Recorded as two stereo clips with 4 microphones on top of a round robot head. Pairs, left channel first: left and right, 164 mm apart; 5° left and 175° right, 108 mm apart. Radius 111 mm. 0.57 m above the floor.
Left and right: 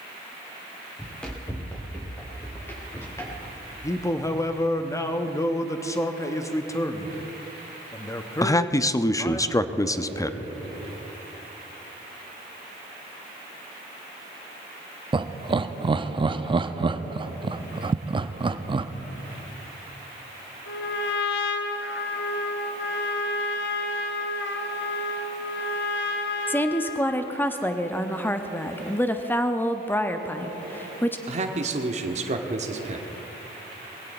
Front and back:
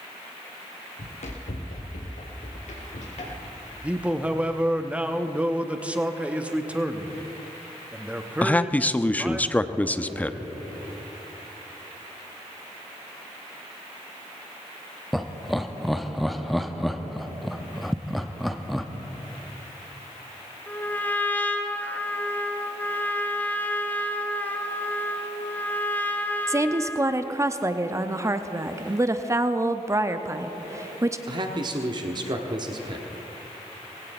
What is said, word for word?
People, however, now know that Sarka is returning. And their a happy solution struck Missus Penn. Sandy squatted cross-legged on the hearth rug and lit a foul old briar pipe, which... A happy solution struck Missus Penn.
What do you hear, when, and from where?
1.0 s running footsteps: 5° left, 3 m; by 4.8 s 20° left, 7 m
3.8 s a man speaking: 125° left, 0.8 m
8.4 s a man speaking: 60° left, 0.7 m
15.1 s laughter: 85° right, 0.6 m
20.7 s a trumpet: 80° left, 1.4 m
26.5 s a woman speaking: 155° left, 0.7 m
31.3 s a man speaking: 130° right, 1.3 m